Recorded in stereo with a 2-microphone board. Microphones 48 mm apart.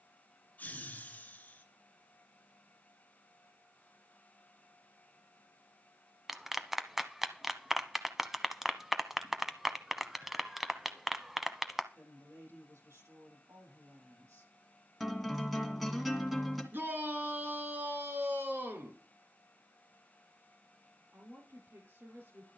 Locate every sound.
0.6 s laughter: 35° left (ahead or behind), 3 m
6.3 s a clap: 5° right (ahead or behind), 0.9 m
11.9 s a woman speaking: 75° right (ahead or behind), 7 m
15.0 s a guitar: centre (ahead or behind), 2.0 m
16.7 s a shout: 45° right (ahead or behind), 3 m
21.1 s a woman speaking: 60° right (ahead or behind), 4 m